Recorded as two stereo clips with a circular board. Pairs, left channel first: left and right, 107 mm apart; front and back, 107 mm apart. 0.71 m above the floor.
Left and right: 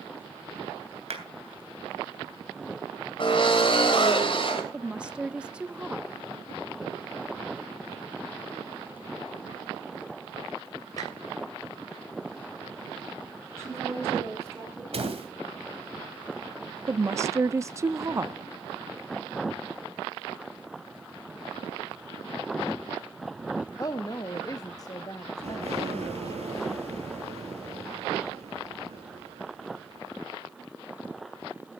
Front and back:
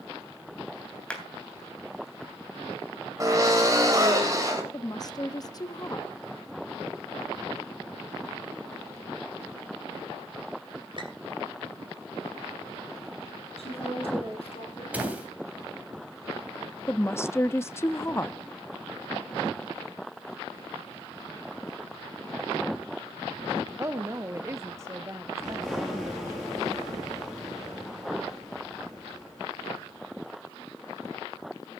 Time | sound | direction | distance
1.1 | a clap | 80° right | 3 m
3.2 | a drill | 125° left | 3.5 m
4.7 | a woman speaking | 15° right | 0.7 m
11.0 | a squeak | 145° left | 2.5 m
13.6 | a woman speaking | 25° right | 6.5 m
14.9 | a door slam | 105° right | 3 m
16.9 | a woman speaking | 50° right | 0.6 m
23.8 | a woman speaking | 130° left | 0.6 m
25.4 | an explosion | 85° right | 6.5 m